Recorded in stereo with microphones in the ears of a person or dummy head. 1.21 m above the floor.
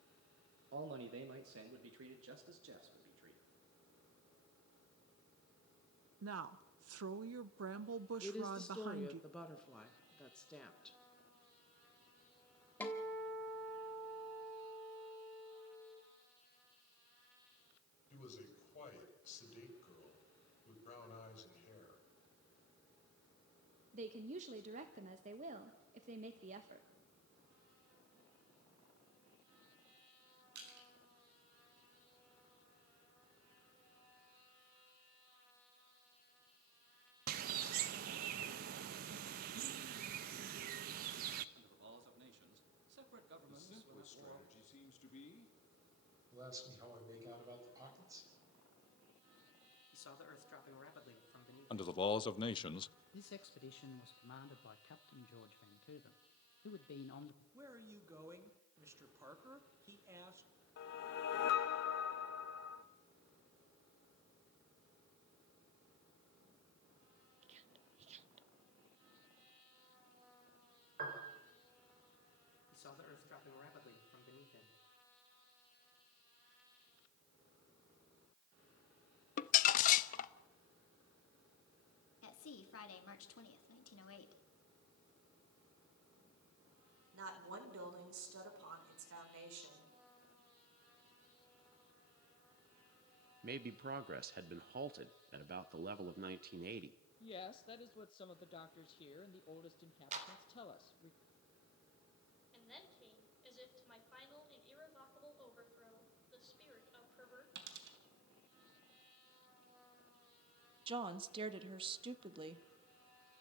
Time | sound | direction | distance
0.7 | a man speaking | 55° right (ahead or behind) | 1.2 m
6.2 | a woman speaking | 75° right (ahead or behind) | 0.6 m
8.2 | a woman speaking | 5° left (ahead or behind) | 1.6 m
12.8 | a guitar | 10° left (ahead or behind) | 2.5 m
18.1 | a man speaking | 40° left (ahead or behind) | 7 m
23.9 | a woman speaking | 40° right (ahead or behind) | 1.4 m
30.6 | crushing | 55° right (ahead or behind) | 10 m
37.3 | a bird | 45° right (ahead or behind) | 0.6 m
41.5 | a man speaking | 65° right (ahead or behind) | 3 m
43.5 | a man speaking | 40° left (ahead or behind) | 3 m
46.3 | a man speaking | 20° right (ahead or behind) | 7.5 m
49.9 | a man speaking | 80° left | 2.5 m
51.7 | a man speaking | 25° left (ahead or behind) | 0.8 m
53.1 | a man speaking | 70° left (ahead or behind) | 0.9 m
57.5 | a man speaking | 15° right (ahead or behind) | 2.5 m
60.8 | a whoosh | 60° left (ahead or behind) | 0.9 m
67.4 | whispering | 35° right (ahead or behind) | 1.1 m
71.0 | a piano | 50° right (ahead or behind) | 4.5 m
72.7 | a man speaking | 60° left (ahead or behind) | 2.5 m
79.4 | crumpling | 45° left (ahead or behind) | 0.8 m
82.2 | a woman speaking | 80° left | 3 m
87.1 | a woman speaking | 75° right (ahead or behind) | 4 m
93.4 | a man speaking | 45° right (ahead or behind) | 0.7 m
97.2 | a woman speaking | 30° left (ahead or behind) | 0.8 m
100.1 | a clap | 40° right (ahead or behind) | 3.5 m
102.5 | a woman speaking | 5° left (ahead or behind) | 4.5 m
107.5 | a dropped coin | 65° right (ahead or behind) | 3 m
110.9 | a woman speaking | 30° right (ahead or behind) | 1.4 m